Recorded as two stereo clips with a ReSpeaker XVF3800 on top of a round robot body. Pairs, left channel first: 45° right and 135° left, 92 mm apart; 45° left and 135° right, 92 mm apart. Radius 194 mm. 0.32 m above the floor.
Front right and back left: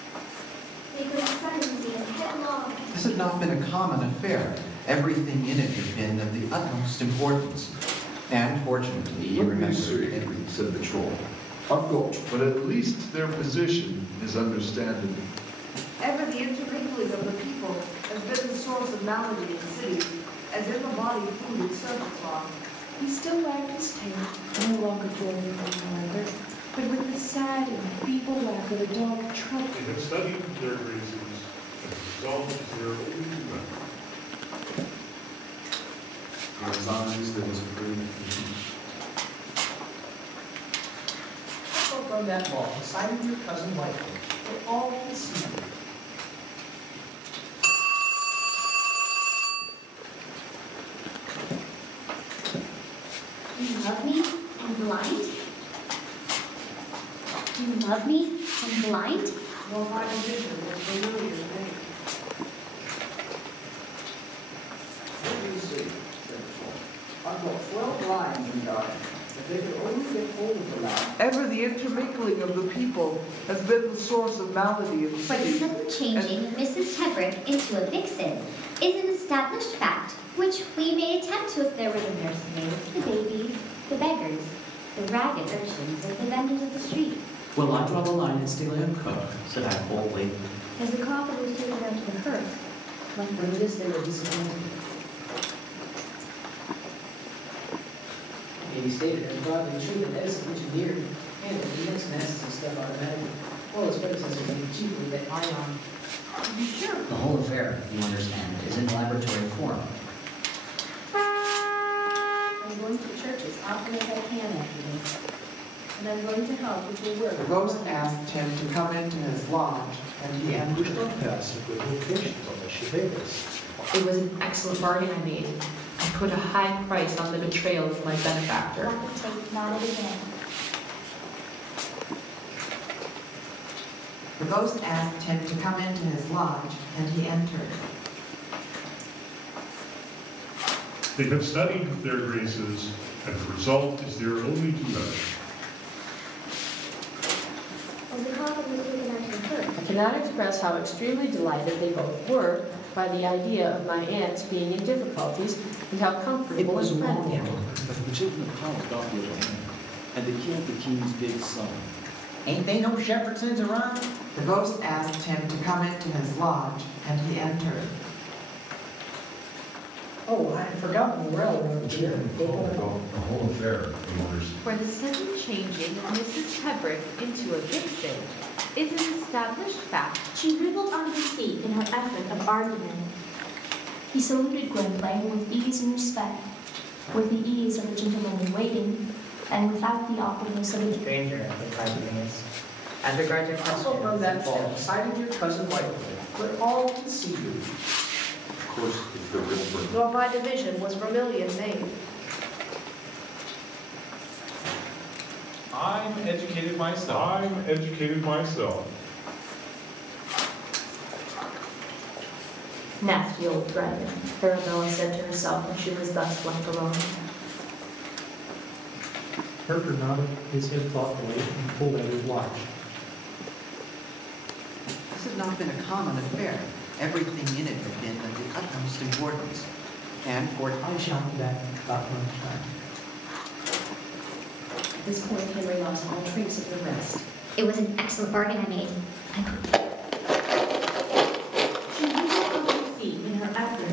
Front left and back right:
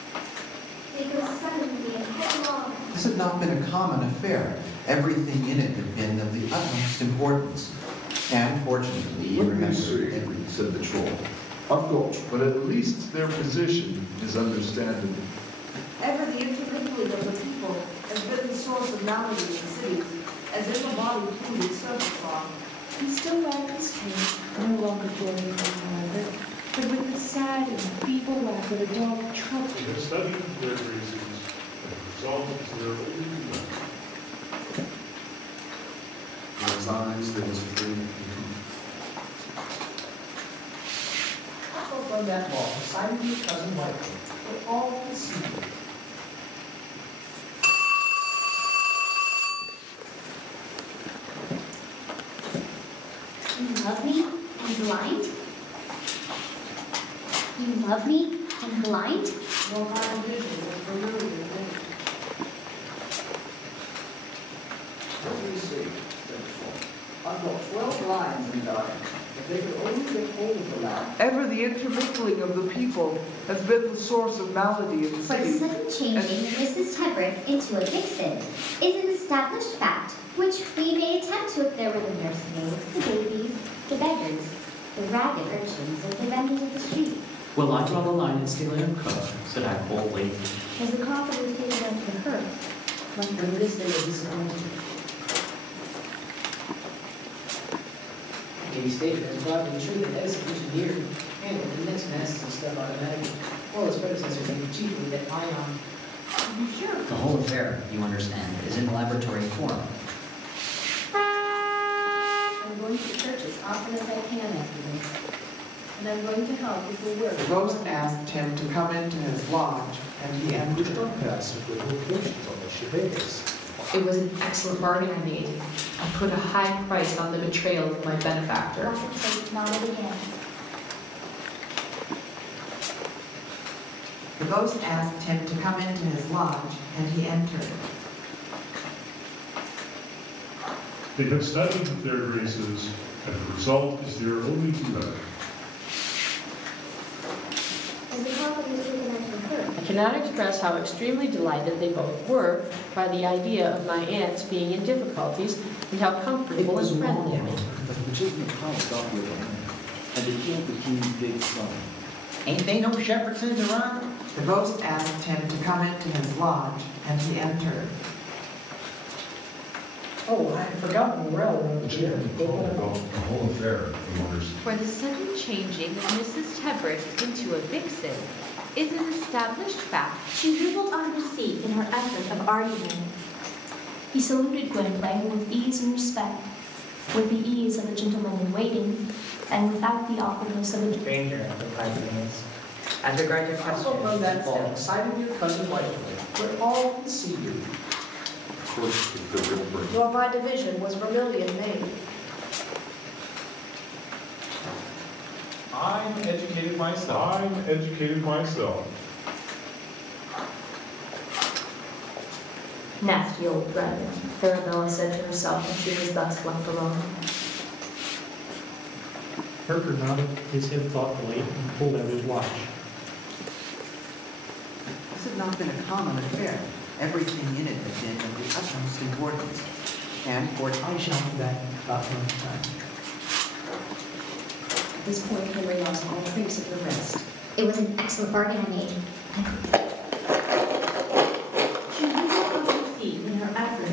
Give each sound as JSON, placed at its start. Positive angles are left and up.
{"t": 0.9, "sound": "a woman speaking", "azimuth_deg": -90, "distance_m": 1.6}
{"t": 2.9, "sound": "a man speaking", "azimuth_deg": 25, "distance_m": 1.3}
{"t": 9.4, "sound": "a man speaking", "azimuth_deg": -90, "distance_m": 1.6}
{"t": 12.3, "sound": "a man speaking", "azimuth_deg": 40, "distance_m": 1.2}
{"t": 16.0, "sound": "a woman speaking", "azimuth_deg": -115, "distance_m": 1.3}
{"t": 23.0, "sound": "a woman speaking", "azimuth_deg": -85, "distance_m": 1.1}
{"t": 29.7, "sound": "a man speaking", "azimuth_deg": -105, "distance_m": 1.4}
{"t": 36.6, "sound": "a man speaking", "azimuth_deg": -50, "distance_m": 2.0}
{"t": 41.7, "sound": "a man speaking", "azimuth_deg": -140, "distance_m": 1.8}
{"t": 47.6, "sound": "a phone ringing", "azimuth_deg": -60, "distance_m": 2.0}
{"t": 53.5, "sound": "a woman speaking", "azimuth_deg": -20, "distance_m": 1.8}
{"t": 57.6, "sound": "a woman speaking", "azimuth_deg": 10, "distance_m": 1.0}
{"t": 59.6, "sound": "a woman speaking", "azimuth_deg": -150, "distance_m": 1.3}
{"t": 65.2, "sound": "a man speaking", "azimuth_deg": -30, "distance_m": 1.7}
{"t": 71.2, "sound": "a woman speaking", "azimuth_deg": -5, "distance_m": 0.9}
{"t": 75.3, "sound": "a woman speaking", "azimuth_deg": -125, "distance_m": 1.4}
{"t": 81.8, "sound": "a woman speaking", "azimuth_deg": -170, "distance_m": 1.4}
{"t": 87.6, "sound": "a woman speaking", "azimuth_deg": -35, "distance_m": 1.5}
{"t": 90.8, "sound": "a woman speaking", "azimuth_deg": -165, "distance_m": 0.8}
{"t": 93.4, "sound": "a man speaking", "azimuth_deg": -30, "distance_m": 1.8}
{"t": 98.6, "sound": "a man speaking", "azimuth_deg": -50, "distance_m": 2.0}
{"t": 105.3, "sound": "a man speaking", "azimuth_deg": -140, "distance_m": 1.9}
{"t": 107.1, "sound": "a man speaking", "azimuth_deg": -40, "distance_m": 1.4}
{"t": 111.1, "sound": "a trumpet", "azimuth_deg": -45, "distance_m": 1.7}
{"t": 112.6, "sound": "a woman speaking", "azimuth_deg": 90, "distance_m": 1.5}
{"t": 117.4, "sound": "a woman speaking", "azimuth_deg": -60, "distance_m": 1.9}
{"t": 120.5, "sound": "a man speaking", "azimuth_deg": -155, "distance_m": 1.1}
{"t": 123.9, "sound": "a woman speaking", "azimuth_deg": 80, "distance_m": 1.1}
{"t": 128.8, "sound": "a woman speaking", "azimuth_deg": -75, "distance_m": 1.9}
{"t": 134.4, "sound": "a woman speaking", "azimuth_deg": -80, "distance_m": 2.0}
{"t": 141.2, "sound": "a man speaking", "azimuth_deg": -150, "distance_m": 1.7}
{"t": 148.1, "sound": "a woman speaking", "azimuth_deg": -105, "distance_m": 1.6}
{"t": 149.8, "sound": "a woman speaking", "azimuth_deg": -65, "distance_m": 1.0}
{"t": 156.6, "sound": "a man speaking", "azimuth_deg": 45, "distance_m": 1.0}
{"t": 158.1, "sound": "a man speaking", "azimuth_deg": 65, "distance_m": 0.8}
{"t": 162.5, "sound": "a man speaking", "azimuth_deg": -25, "distance_m": 1.2}
{"t": 164.4, "sound": "a woman speaking", "azimuth_deg": -80, "distance_m": 1.9}
{"t": 170.3, "sound": "a man speaking", "azimuth_deg": -5, "distance_m": 1.7}
{"t": 171.8, "sound": "a man speaking", "azimuth_deg": -25, "distance_m": 1.8}
{"t": 173.1, "sound": "a man speaking", "azimuth_deg": -10, "distance_m": 2.0}
{"t": 174.7, "sound": "a woman speaking", "azimuth_deg": -15, "distance_m": 0.9}
{"t": 180.3, "sound": "a woman speaking", "azimuth_deg": -10, "distance_m": 1.4}
{"t": 184.1, "sound": "a woman speaking", "azimuth_deg": -35, "distance_m": 1.3}
{"t": 191.1, "sound": "a man speaking", "azimuth_deg": -20, "distance_m": 1.9}
{"t": 193.7, "sound": "a man speaking", "azimuth_deg": -110, "distance_m": 1.5}
{"t": 198.5, "sound": "a man speaking", "azimuth_deg": -5, "distance_m": 1.0}
{"t": 199.9, "sound": "a woman speaking", "azimuth_deg": 35, "distance_m": 1.1}
{"t": 205.7, "sound": "a man speaking", "azimuth_deg": 35, "distance_m": 1.2}
{"t": 207.1, "sound": "a man speaking", "azimuth_deg": -100, "distance_m": 1.7}
{"t": 213.0, "sound": "a woman speaking", "azimuth_deg": 90, "distance_m": 1.1}
{"t": 219.7, "sound": "a man speaking", "azimuth_deg": -55, "distance_m": 1.2}
{"t": 225.2, "sound": "a man speaking", "azimuth_deg": 35, "distance_m": 0.9}
{"t": 230.8, "sound": "a man speaking", "azimuth_deg": -55, "distance_m": 1.1}
{"t": 234.9, "sound": "a woman speaking", "azimuth_deg": 115, "distance_m": 1.3}
{"t": 237.6, "sound": "a woman speaking", "azimuth_deg": -115, "distance_m": 1.1}
{"t": 239.6, "sound": "dishes clattering", "azimuth_deg": -130, "distance_m": 0.5}
{"t": 241.9, "sound": "a woman speaking", "azimuth_deg": -85, "distance_m": 1.7}